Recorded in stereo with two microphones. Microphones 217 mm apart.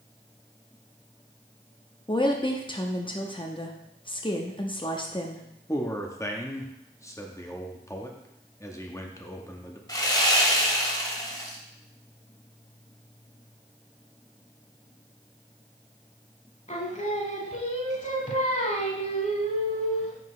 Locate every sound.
2.1 s a woman speaking: 20° left (ahead or behind), 0.6 m
5.7 s a man speaking: 15° left (ahead or behind), 0.7 m
9.9 s sawing: 15° left (ahead or behind), 1.1 m
16.7 s singing: 35° left (ahead or behind), 0.9 m